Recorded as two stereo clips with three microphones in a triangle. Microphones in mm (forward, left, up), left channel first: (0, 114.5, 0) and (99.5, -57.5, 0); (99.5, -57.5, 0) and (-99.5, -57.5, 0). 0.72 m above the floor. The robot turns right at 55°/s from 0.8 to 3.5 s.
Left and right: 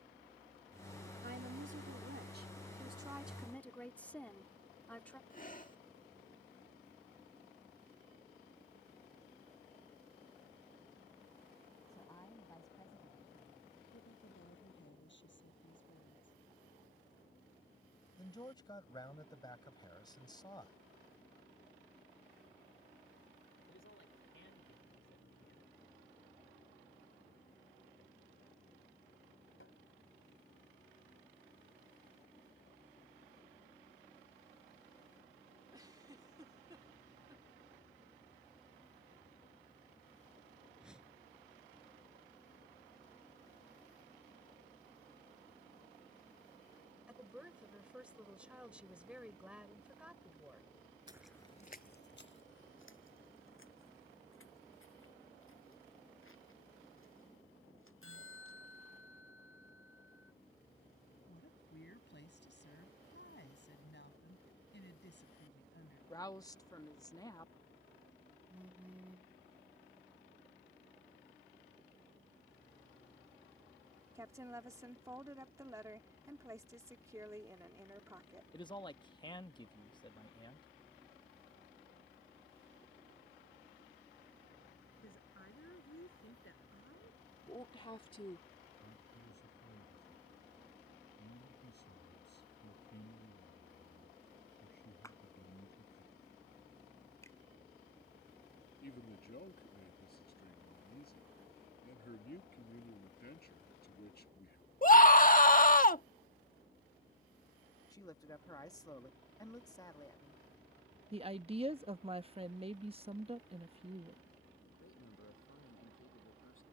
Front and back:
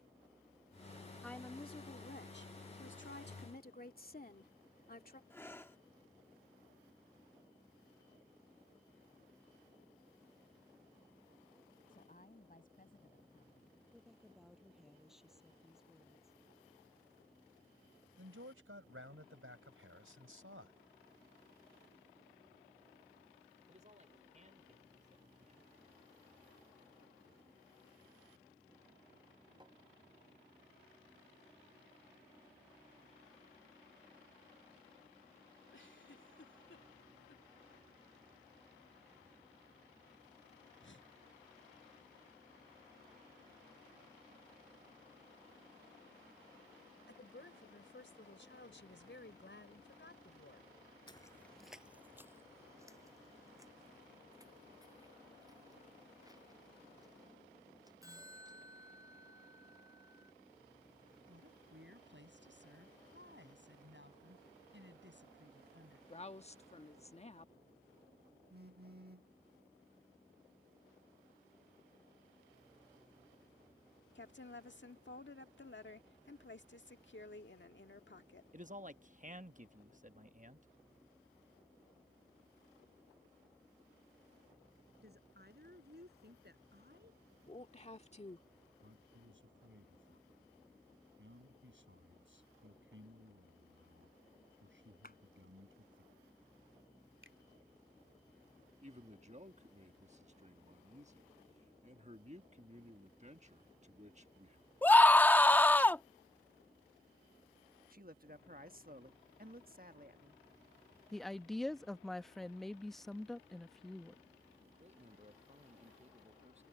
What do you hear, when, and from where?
1.2 s a woman speaking: 85° right; by 5.2 s 40° left
5.3 s breathing: 75° left
11.9 s a woman speaking: 45° left
13.9 s a woman speaking: 90° left
18.2 s a man speaking: 170° right
23.7 s a man speaking: 130° left
29.6 s tapping: 115° left
35.7 s a giggle: 10° left
40.8 s a whoosh: 25° left
47.1 s a woman speaking: 25° left
51.1 s footsteps: 30° right; by 58.6 s 110° left
58.0 s a bell: 105° left
61.3 s a woman speaking: 150° left
66.1 s a woman speaking: 50° left
68.5 s a phone buzzing: 140° right
74.2 s a woman speaking: 15° left
78.5 s a man speaking: 170° left
85.0 s a woman speaking: 140° left
87.5 s a woman speaking: 55° left
88.8 s a man speaking: 155° left
95.0 s a clap: 45° left
97.2 s a finger snap: 165° right
98.8 s a man speaking: 135° left
104.8 s a scream: 80° left
107.9 s a man speaking: 175° right
111.1 s a woman speaking: 85° right
114.7 s a man speaking: 120° left